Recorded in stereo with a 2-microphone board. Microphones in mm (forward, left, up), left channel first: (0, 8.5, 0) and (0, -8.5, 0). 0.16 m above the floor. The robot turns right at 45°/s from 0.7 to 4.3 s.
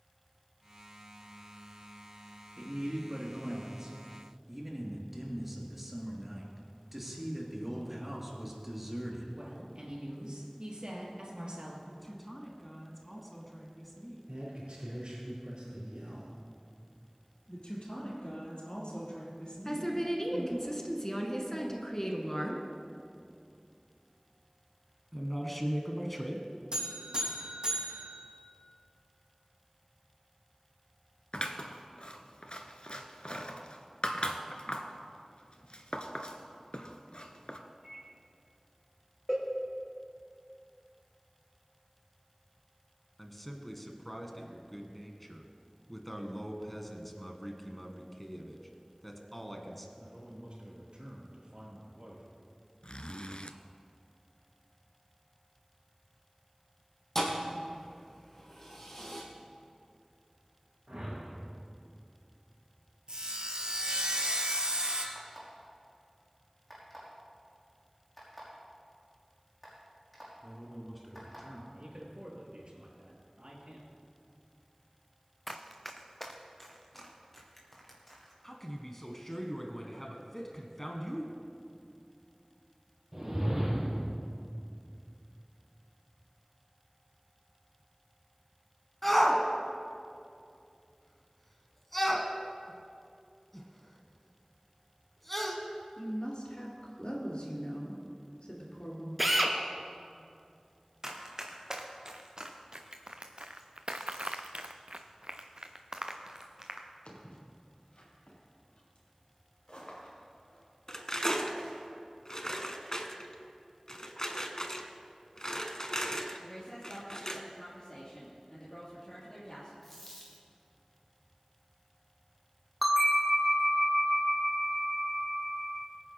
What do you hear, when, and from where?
2.6 s a man speaking: 85° right, 2.5 m; by 9.3 s 5° right, 2.5 m
9.4 s a woman speaking: 55° right (ahead or behind), 3 m
11.9 s a woman speaking: 5° left (ahead or behind), 1.7 m
14.3 s a man speaking: 60° right (ahead or behind), 4 m
17.5 s a woman speaking: 65° left (ahead or behind), 4 m
19.6 s a woman speaking: 20° left (ahead or behind), 1.5 m
25.1 s a man speaking: 10° left (ahead or behind), 1.1 m
26.7 s a buzzer: 45° right (ahead or behind), 4.5 m
31.3 s scissors: 60° left (ahead or behind), 0.8 m
37.8 s a microwave: 10° right (ahead or behind), 4.5 m
39.3 s a cowbell: 25° left (ahead or behind), 3 m
43.2 s a man speaking: 10° left (ahead or behind), 1.3 m
50.0 s a man speaking: 70° right (ahead or behind), 3.5 m
52.8 s a zipper: 65° left (ahead or behind), 0.5 m
57.1 s a thud: 25° left (ahead or behind), 3.5 m
60.9 s a whoosh: 50° right (ahead or behind), 4 m
63.1 s sawing: 65° right (ahead or behind), 1.4 m
65.2 s an alarm clock: centre (ahead or behind), 5 m
70.4 s a man speaking: 5° right (ahead or behind), 2.5 m
71.7 s a man speaking: 60° right (ahead or behind), 3 m
75.5 s running footsteps: 15° left (ahead or behind), 0.9 m
78.4 s a man speaking: 20° left (ahead or behind), 1.1 m
83.1 s a whoosh: 25° right (ahead or behind), 2.5 m
89.0 s a shout: 10° left (ahead or behind), 1.2 m
96.0 s a woman speaking: 65° left (ahead or behind), 3 m
99.2 s a drill: 5° right (ahead or behind), 1.0 m
101.0 s running footsteps: 20° right (ahead or behind), 2 m; by 106.9 s 35° right (ahead or behind), 1.7 m
107.0 s footsteps: 85° left, 3.5 m; by 111.8 s 30° left (ahead or behind), 5 m
110.9 s cutlery clinking: 35° left (ahead or behind), 0.8 m
116.4 s a woman speaking: 45° left (ahead or behind), 3 m
119.8 s a dropped coin: 15° left (ahead or behind), 2.5 m
122.8 s a bell: 5° left (ahead or behind), 1.6 m